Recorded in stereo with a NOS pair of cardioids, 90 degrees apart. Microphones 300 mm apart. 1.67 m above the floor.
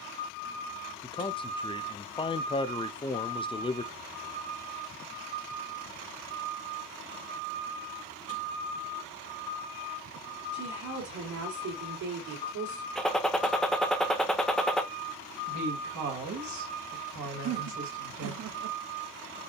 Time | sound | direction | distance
1.0 | a man speaking | 15° left | 0.6 m
10.5 | a woman speaking | 60° right | 3.5 m
12.9 | a gunshot | straight ahead | 1.0 m
15.5 | a woman speaking | 65° right | 2.5 m
17.4 | laughter | 65° right | 1.0 m